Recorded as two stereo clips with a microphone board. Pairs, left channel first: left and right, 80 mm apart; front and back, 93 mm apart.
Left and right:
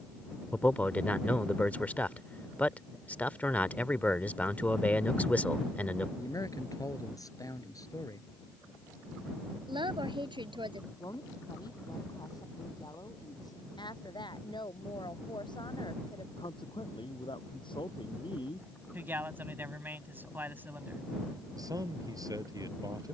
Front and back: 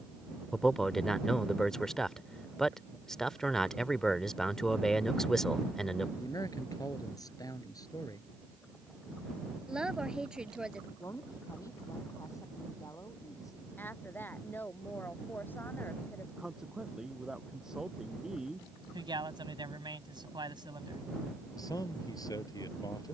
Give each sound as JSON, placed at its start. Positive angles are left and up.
{"t": 0.5, "sound": "a man speaking", "azimuth_deg": 75}
{"t": 6.2, "sound": "a man speaking", "azimuth_deg": 50}
{"t": 9.7, "sound": "a woman speaking", "azimuth_deg": -100}
{"t": 11.0, "sound": "a woman speaking", "azimuth_deg": 55}
{"t": 13.8, "sound": "a woman speaking", "azimuth_deg": 70}
{"t": 16.4, "sound": "a man speaking", "azimuth_deg": 95}
{"t": 18.9, "sound": "a man speaking", "azimuth_deg": -150}
{"t": 21.6, "sound": "a man speaking", "azimuth_deg": -50}